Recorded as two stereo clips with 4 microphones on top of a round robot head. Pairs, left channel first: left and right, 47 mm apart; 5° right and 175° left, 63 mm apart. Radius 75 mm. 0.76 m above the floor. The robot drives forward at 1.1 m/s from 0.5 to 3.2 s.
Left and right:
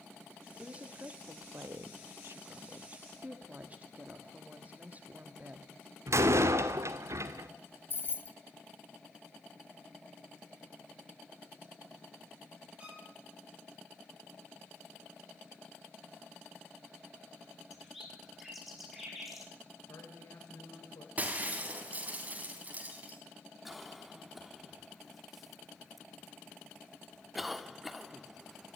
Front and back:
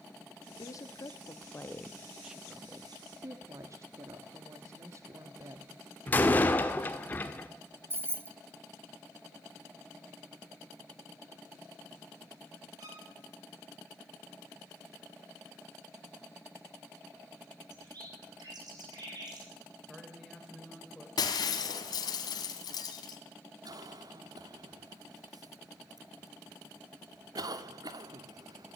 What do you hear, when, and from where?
0.5 s a woman speaking: 25° right, 2 m; by 5.7 s 145° right, 1.6 m
6.1 s a door slam: 65° right, 1.7 m
7.9 s keys jangling: 130° left, 0.8 m
12.8 s a violin: 155° right, 10 m
17.7 s a bird: straight behind, 9.5 m
19.9 s a man speaking: 85° left, 4 m
21.2 s breaking glass: 25° right, 2.5 m
23.6 s a cough: straight behind, 1.7 m